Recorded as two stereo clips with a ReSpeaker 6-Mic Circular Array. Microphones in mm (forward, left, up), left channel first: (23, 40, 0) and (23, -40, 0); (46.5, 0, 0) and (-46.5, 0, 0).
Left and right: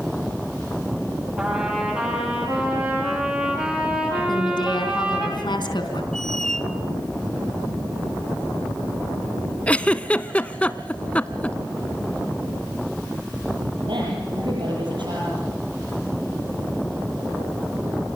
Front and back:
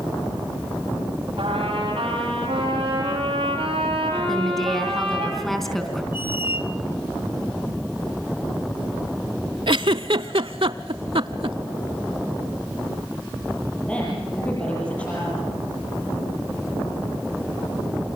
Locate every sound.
1.4 s a trumpet: 170° right, 9 m
4.3 s a woman speaking: 85° left, 4 m
6.1 s a squeak: 5° left, 1.4 m
9.7 s a giggle: 165° left, 0.7 m
13.9 s a woman speaking: 75° right, 9.5 m